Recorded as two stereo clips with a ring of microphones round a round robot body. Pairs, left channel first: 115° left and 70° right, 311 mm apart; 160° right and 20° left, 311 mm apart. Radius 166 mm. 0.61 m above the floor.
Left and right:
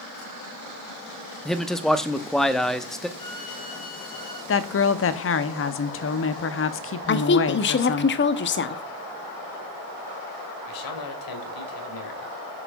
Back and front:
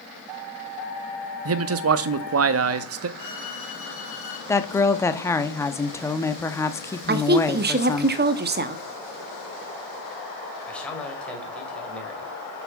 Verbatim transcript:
The hypnotist watched him with quiet eyes. St- that girl that Harry has in tow may perhaps keep him away. I think that you should have controlled yourself. I shall not attempt to detail narrative.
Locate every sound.
1.4 s a man speaking: 25° left, 0.8 m
3.2 s a violin: 135° left, 6 m
4.5 s a woman speaking: 125° left, 1.1 m
7.1 s a woman speaking: 70° left, 0.9 m
10.7 s a man speaking: 115° left, 2.5 m